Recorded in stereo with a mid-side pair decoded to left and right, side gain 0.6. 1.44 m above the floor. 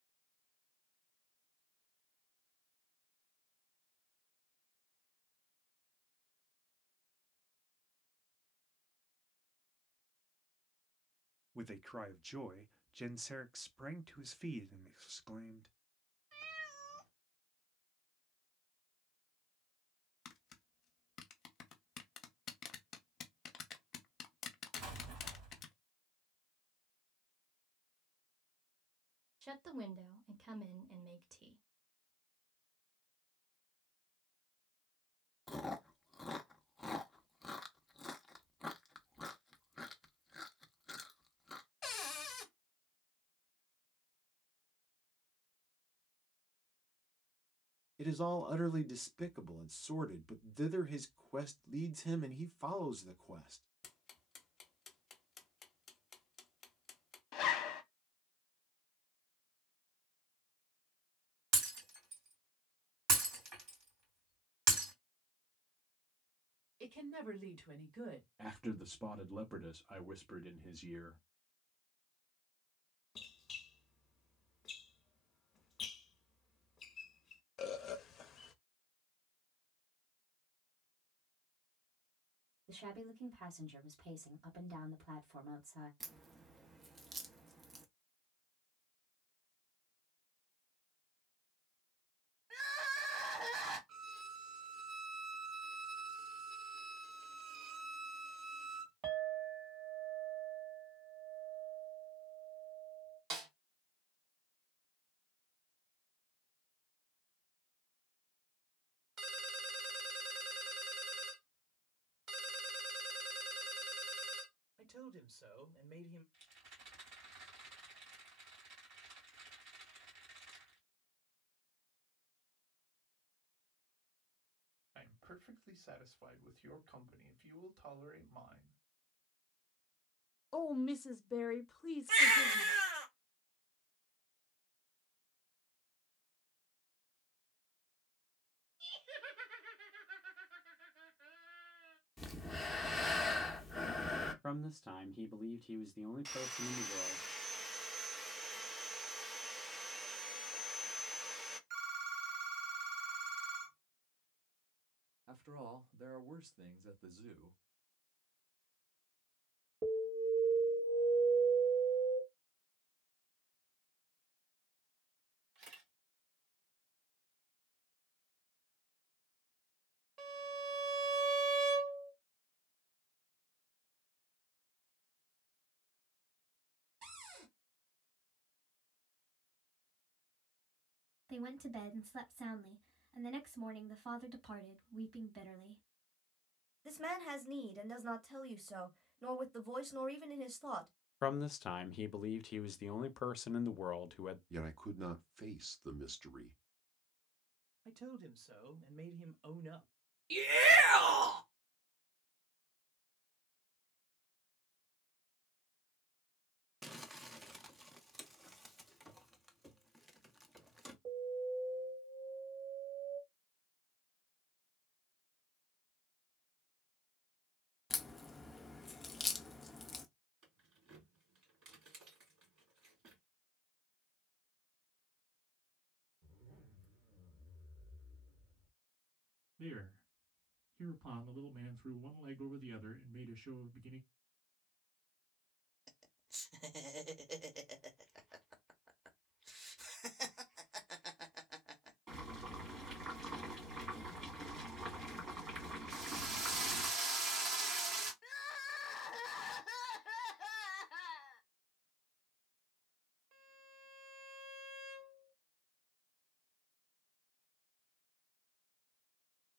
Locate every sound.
11.6 s a man speaking: 15° right, 0.6 m
16.3 s a cat meowing: 60° right, 2.5 m
20.2 s tapping: 45° left, 0.7 m
24.8 s an explosion: 60° right, 2 m
29.4 s a woman speaking: 35° right, 1.2 m
35.5 s chewing: 10° left, 0.6 m
41.8 s a cupboard door: 30° left, 1.1 m
48.0 s a man speaking: 20° right, 0.8 m
53.8 s ticking: 30° left, 0.8 m
57.3 s a zipper: 65° left, 0.6 m
61.5 s breaking glass: 65° right, 2.5 m
66.8 s a woman speaking: 65° right, 1.9 m
68.4 s a man speaking: 20° right, 0.6 m
73.2 s a squeak: 35° left, 1.1 m
77.6 s a bird: 45° left, 0.6 m
82.7 s a woman speaking: 65° right, 1.5 m
86.0 s a crack: 30° right, 0.6 m
92.5 s crying: 40° right, 1.4 m
93.9 s a violin: 45° right, 0.6 m
99.0 s a clink: 55° right, 1.7 m
103.3 s a snare drum: 65° right, 1.5 m
109.2 s a ringtone: 55° right, 1.6 m
114.8 s a man speaking: 50° right, 1.4 m
116.3 s a rattle: 70° right, 2.5 m
125.0 s a man speaking: 65° right, 2 m
130.5 s a woman speaking: 30° left, 0.7 m
132.1 s a baby crying: 65° right, 2 m
138.8 s laughter: 60° right, 1.7 m
142.2 s breathing: 5° left, 0.8 m
144.4 s a man speaking: straight ahead, 0.6 m
146.2 s sawing: 15° right, 0.5 m
151.7 s a phone ringing: 65° right, 2 m
155.3 s a man speaking: 60° right, 1.0 m
159.8 s an alarm: 45° right, 1.7 m
165.6 s a camera shutter: 70° right, 1.8 m
170.2 s a violin: 45° right, 1.2 m
177.0 s a cupboard door: 65° right, 1.9 m
181.3 s a woman speaking: 55° right, 1.9 m
186.8 s a woman speaking: 30° right, 1.2 m
191.2 s a man speaking: 50° left, 0.5 m
194.5 s a man speaking: 35° right, 0.8 m
197.8 s a man speaking: 55° right, 0.8 m
200.3 s a shout: 60° right, 1.6 m
206.8 s crumpling: 15° right, 0.7 m
211.1 s an alarm: 60° right, 1.8 m
217.9 s a crack: 15° left, 0.5 m
220.4 s keys jangling: 60° right, 2 m
226.2 s a zipper: 55° right, 1.5 m
229.6 s a man speaking: 55° right, 1.9 m
235.9 s laughter: 25° right, 1.0 m
242.1 s boiling: 45° right, 1.6 m
245.9 s a drill: 55° right, 1.2 m
248.2 s crying: 35° left, 0.6 m
253.3 s a violin: 60° right, 0.8 m